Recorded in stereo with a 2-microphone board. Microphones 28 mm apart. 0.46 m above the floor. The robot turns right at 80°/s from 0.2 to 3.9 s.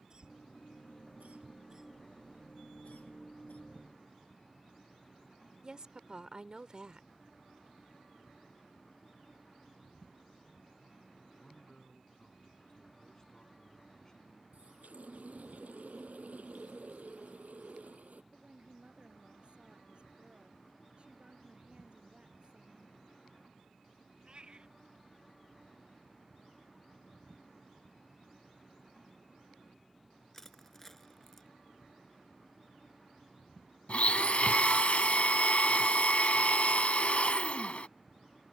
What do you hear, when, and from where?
0.1 s a cough: 30° right (ahead or behind); by 3.6 s 60° left (ahead or behind)
5.6 s a woman speaking: 35° right (ahead or behind)
11.4 s a man speaking: 25° left (ahead or behind)
14.5 s a running tap: 70° right (ahead or behind)
18.3 s a woman speaking: 45° right (ahead or behind)
24.2 s a cat meowing: 35° right (ahead or behind)
30.3 s crushing: 10° left (ahead or behind)
33.9 s a blender: 55° left (ahead or behind)